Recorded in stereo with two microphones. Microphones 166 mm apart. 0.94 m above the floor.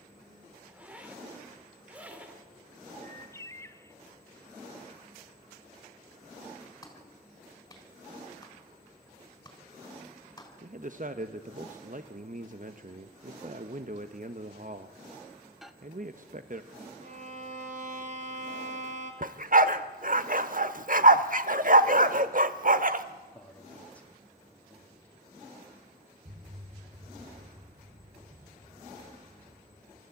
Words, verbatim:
We had decided that the most likely means of entry was by a window at the end of the hall, and we expected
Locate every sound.
0.7 s a zipper: 10° right (ahead or behind), 2 m
3.0 s a bird: 15° left (ahead or behind), 0.5 m
6.8 s a clap: 20° left (ahead or behind), 3.5 m
10.6 s a man speaking: 50° right (ahead or behind), 0.7 m
15.6 s a microwave: centre (ahead or behind), 1.1 m
17.0 s a violin: 45° right (ahead or behind), 3 m
19.2 s a dog barking: 55° right (ahead or behind), 0.9 m
23.3 s a man speaking: 10° left (ahead or behind), 2.0 m
26.2 s an explosion: 50° right (ahead or behind), 1.4 m